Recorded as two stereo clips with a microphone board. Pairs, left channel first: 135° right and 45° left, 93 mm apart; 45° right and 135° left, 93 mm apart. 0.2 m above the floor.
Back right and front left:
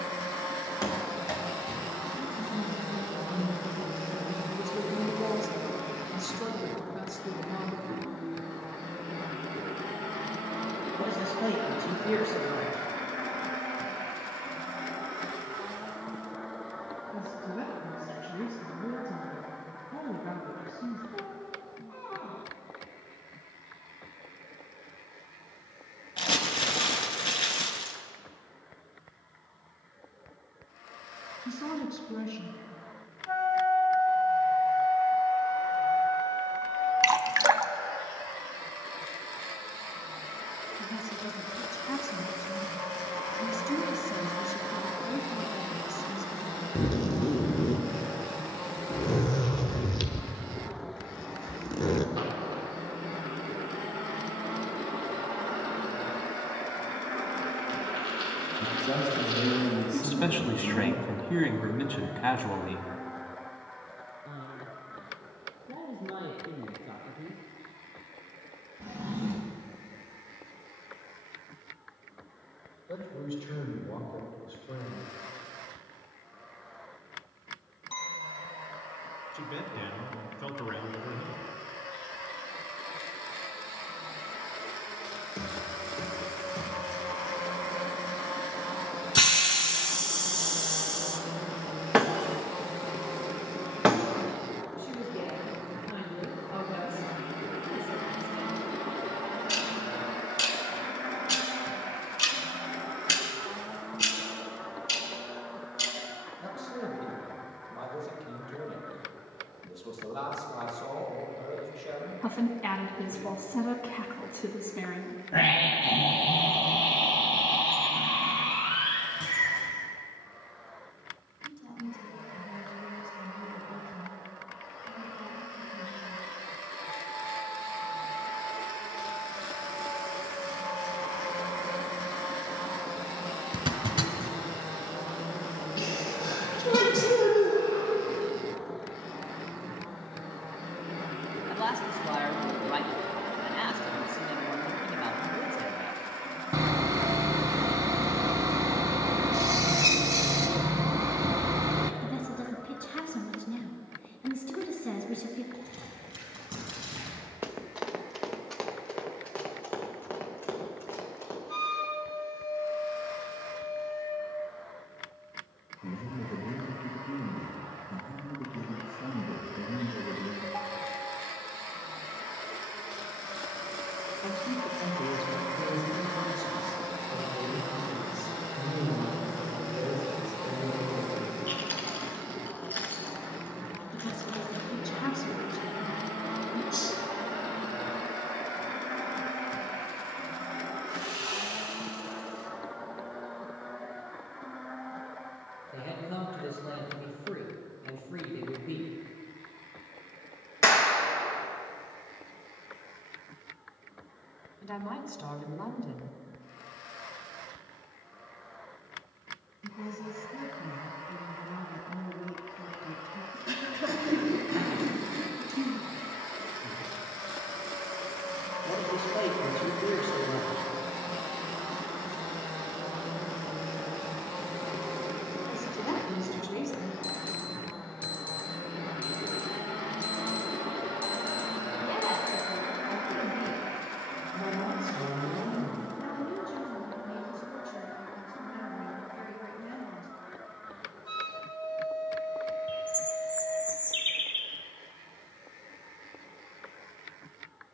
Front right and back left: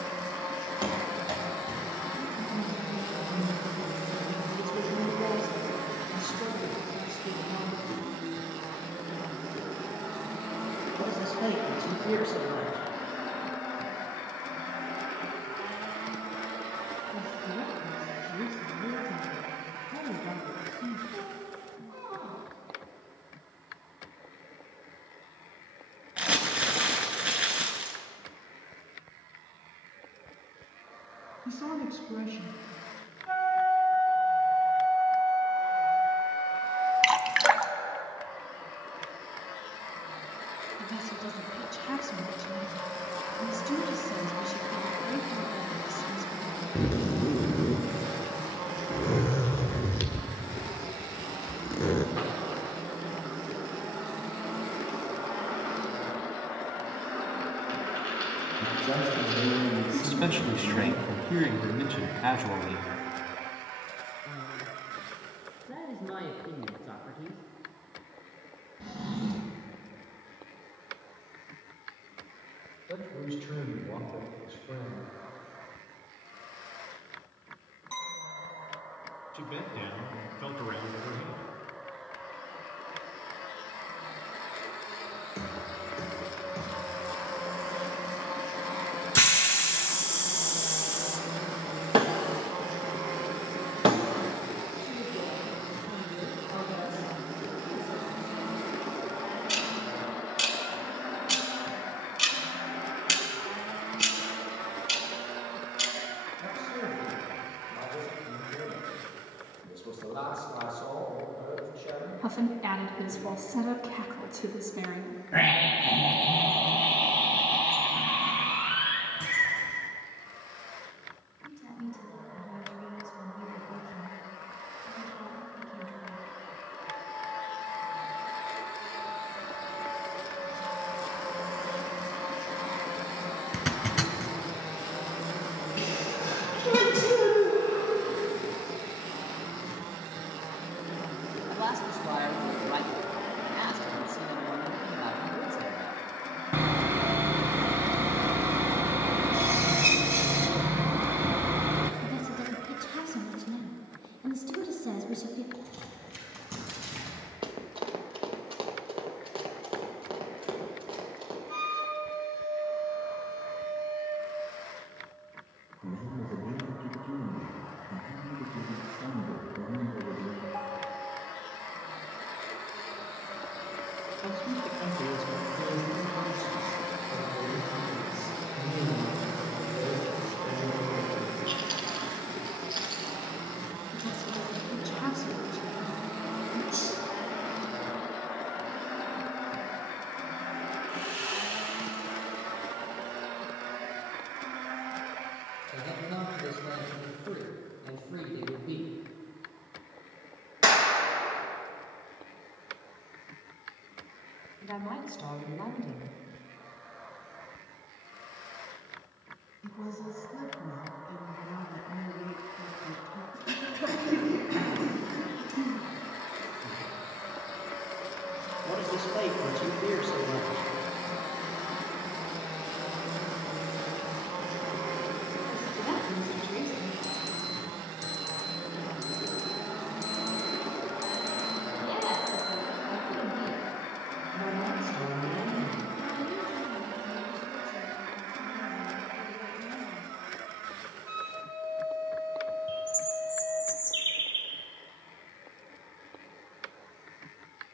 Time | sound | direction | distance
0.8 | running footsteps | 175° left | 3 m
2.2 | a woman speaking | 110° left | 5 m
4.5 | a woman speaking | 130° left | 2 m
7.9 | a ringtone | 10° left | 0.7 m
10.9 | a man speaking | 170° left | 3 m
17.1 | a woman speaking | 160° left | 2 m
21.1 | a squeak | 165° left | 1.1 m
26.2 | crumpling | 150° right | 1.5 m
31.4 | a woman speaking | 175° right | 2 m
33.3 | a flute | 130° right | 2.0 m
37.0 | dripping | 60° left | 0.5 m
40.8 | a woman speaking | 135° right | 1.3 m
46.8 | a zipper | 105° right | 1.1 m
52.1 | a dropped coin | 85° left | 4 m
58.6 | a man speaking | 115° right | 4.5 m
59.9 | a man speaking | 175° right | 1.1 m
64.2 | a man speaking | 50° left | 2 m
68.8 | a drawer | 110° left | 2 m
72.9 | a man speaking | 125° right | 6 m
77.9 | a clink | 115° right | 4 m
79.3 | a man speaking | 110° right | 1.7 m
85.4 | knocking | 175° right | 3.5 m
89.2 | a hiss | 105° right | 1.1 m
91.9 | breaking glass | 125° left | 1.6 m
94.8 | a woman speaking | 160° left | 4.5 m
99.5 | ticking | 130° right | 2 m
106.4 | a man speaking | 130° left | 4.5 m
112.2 | a woman speaking | 170° left | 1.5 m
115.3 | a scream | 110° right | 3 m
121.4 | a woman speaking | 70° left | 3.5 m
126.9 | a flute | 115° right | 3 m
133.5 | a zipper | 45° left | 1.2 m
135.8 | a sneeze | 110° right | 5 m
141.5 | a man speaking | 155° left | 1.2 m
146.5 | sawing | 80° left | 0.6 m
152.0 | a woman speaking | 155° left | 1.9 m
155.5 | a crack | 75° left | 5 m
157.4 | running footsteps | 110° left | 1.2 m
161.5 | a flute | straight behind | 3.5 m
165.8 | a man speaking | 170° right | 2.5 m
170.4 | a ringtone | 155° left | 3.5 m
174.2 | a man speaking | 135° right | 3 m
175.6 | a man speaking | 85° left | 4 m
181.5 | chewing | 155° left | 1.0 m
183.9 | a woman speaking | 135° right | 2 m
186.7 | a hiss | 170° right | 1.3 m
190.9 | sawing | 75° left | 3 m
195.7 | a man speaking | 160° left | 3.5 m
200.6 | a clap | 170° left | 3 m
204.6 | a woman speaking | 100° right | 1.4 m
209.6 | a woman speaking | 90° right | 1.8 m
213.3 | throat clearing | 95° left | 2 m
218.6 | a man speaking | 140° right | 4.5 m
225.5 | a woman speaking | 110° right | 1.5 m
227.0 | an alarm | 155° left | 2.5 m
231.8 | a woman speaking | 160° left | 5 m
234.3 | a woman speaking | 90° left | 4 m
236.0 | a woman speaking | 140° right | 2.0 m
241.1 | a flute | 170° right | 2.5 m
242.7 | a bird | 155° left | 0.7 m